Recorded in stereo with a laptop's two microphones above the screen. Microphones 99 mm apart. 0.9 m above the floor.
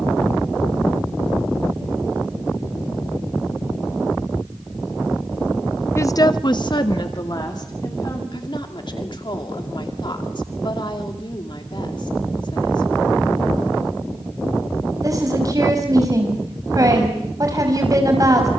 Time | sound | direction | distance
6.0 | a woman speaking | 25° left (ahead or behind) | 1.0 m
8.3 | a woman speaking | 50° left (ahead or behind) | 2.5 m
15.0 | a woman speaking | 35° right (ahead or behind) | 5 m